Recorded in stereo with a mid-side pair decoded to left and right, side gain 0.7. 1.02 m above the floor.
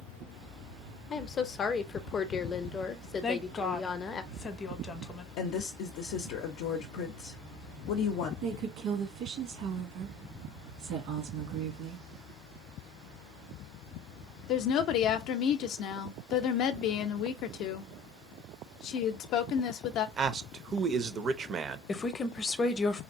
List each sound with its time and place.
1.1 s a woman speaking: 35° left, 0.6 m
3.2 s a woman speaking: 30° left, 0.8 m
5.4 s a woman speaking: 70° left, 0.6 m
8.4 s a woman speaking: 65° right, 1.3 m
14.5 s a woman speaking: 60° left, 0.6 m
20.2 s a man speaking: 35° right, 0.6 m
21.9 s a woman speaking: 30° left, 0.7 m